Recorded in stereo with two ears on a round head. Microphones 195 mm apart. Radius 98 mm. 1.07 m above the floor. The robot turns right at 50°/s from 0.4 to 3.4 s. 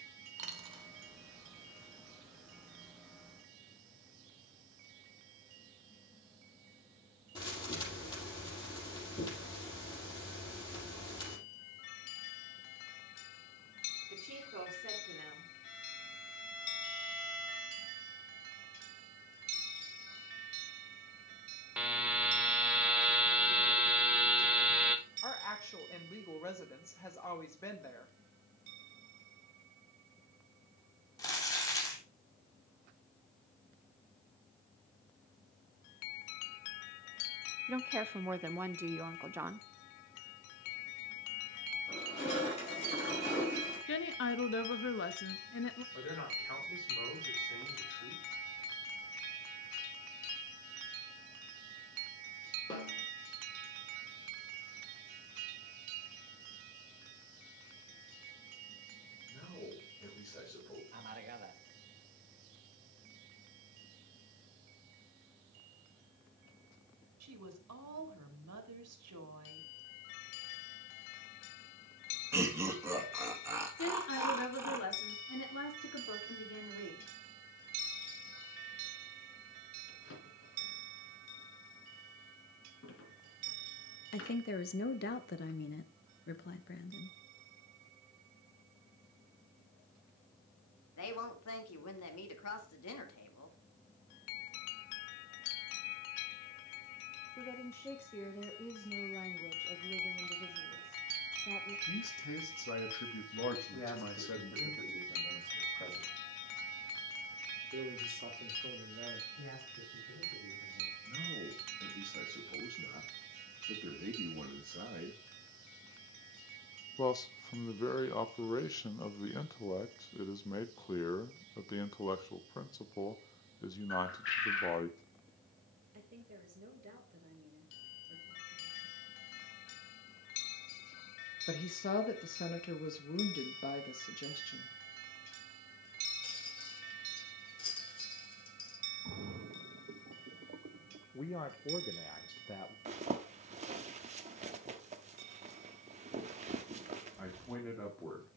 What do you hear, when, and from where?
0.4 s a dropped coin: 35° right (ahead or behind), 1.0 m; by 0.9 s 15° right (ahead or behind), 1.0 m
7.3 s a thud: 20° left (ahead or behind), 7 m
14.1 s a woman speaking: 40° right (ahead or behind), 3 m
15.6 s a violin: 30° left (ahead or behind), 4.5 m
21.8 s a buzzer: 5° right (ahead or behind), 1.0 m
25.2 s a woman speaking: 15° left (ahead or behind), 1.6 m
31.2 s crumpling: 15° left (ahead or behind), 3 m
37.7 s a woman speaking: 10° right (ahead or behind), 0.5 m
41.9 s crushing: 35° left (ahead or behind), 4.5 m
43.9 s a woman speaking: 60° left (ahead or behind), 0.8 m
45.9 s a man speaking: 60° left (ahead or behind), 6 m
52.7 s a snare drum: 20° left (ahead or behind), 3.5 m
59.3 s a man speaking: 15° left (ahead or behind), 4.5 m
60.9 s a man speaking: 45° right (ahead or behind), 1.3 m
67.2 s a woman speaking: 85° right, 2 m
72.3 s laughter: 15° right (ahead or behind), 1.7 m
73.8 s a woman speaking: 70° left (ahead or behind), 3 m
79.9 s a drawer: 65° left (ahead or behind), 3 m
84.1 s a woman speaking: 45° left (ahead or behind), 0.9 m
91.0 s a woman speaking: 80° left, 2.0 m
97.4 s a woman speaking: 10° left (ahead or behind), 1.1 m
101.9 s a man speaking: 70° left (ahead or behind), 1.9 m
103.7 s a man speaking: 20° left (ahead or behind), 6.5 m
107.7 s a man speaking: 45° right (ahead or behind), 1.6 m
109.4 s a man speaking: 80° right, 2.5 m
111.0 s a man speaking: 40° right (ahead or behind), 1.5 m
117.0 s a man speaking: 15° left (ahead or behind), 0.7 m
123.9 s a bird: 55° left (ahead or behind), 1.3 m
125.9 s a woman speaking: 40° right (ahead or behind), 3.5 m
131.5 s a woman speaking: 40° left (ahead or behind), 0.9 m
136.2 s a rattle: 25° left (ahead or behind), 1.1 m
139.1 s a splash: 50° right (ahead or behind), 0.5 m
141.1 s a man speaking: 20° left (ahead or behind), 0.6 m
142.8 s a zipper: 30° right (ahead or behind), 0.7 m
147.2 s a man speaking: 5° left (ahead or behind), 2 m